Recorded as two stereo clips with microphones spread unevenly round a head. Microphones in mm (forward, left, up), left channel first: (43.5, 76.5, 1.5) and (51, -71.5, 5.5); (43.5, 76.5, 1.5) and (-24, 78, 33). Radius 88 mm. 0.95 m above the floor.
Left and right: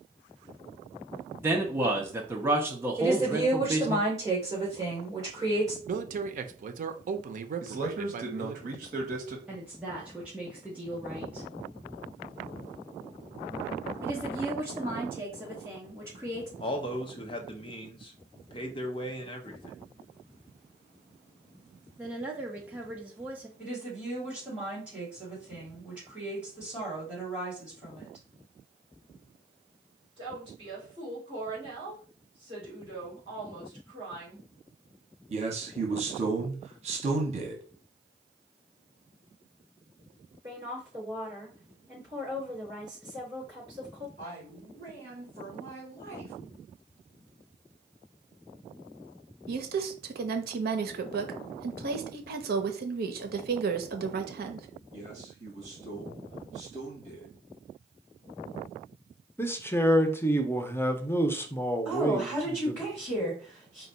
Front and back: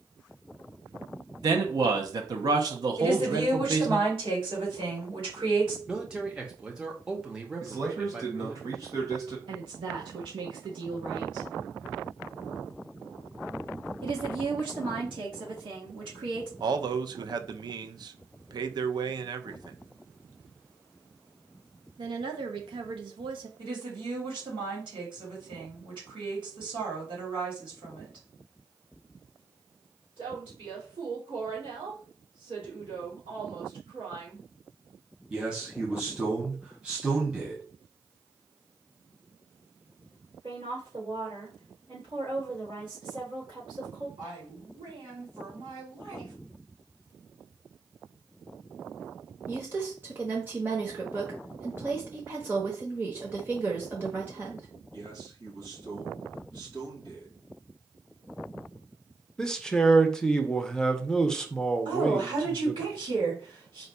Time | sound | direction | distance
1.4 | a man speaking | 150° right | 0.7 m
3.0 | a woman speaking | 160° right | 2.5 m
5.9 | a man speaking | 80° right | 0.6 m
7.6 | a man speaking | 120° right | 1.2 m
9.5 | a woman speaking | 165° right | 0.8 m
14.0 | a woman speaking | 165° right | 1.4 m
16.6 | a man speaking | 145° left | 0.6 m
22.0 | a woman speaking | 165° right | 0.7 m
23.6 | a woman speaking | 170° right | 2 m
30.2 | a woman speaking | 150° right | 2.5 m
35.3 | a man speaking | 80° right | 1.0 m
40.4 | a woman speaking | 155° right | 2.5 m
44.2 | a woman speaking | 135° right | 3 m
49.5 | a woman speaking | 95° right | 0.7 m
54.9 | a man speaking | 135° right | 1.9 m
59.4 | a man speaking | 30° left | 0.6 m
61.9 | a woman speaking | 165° right | 3 m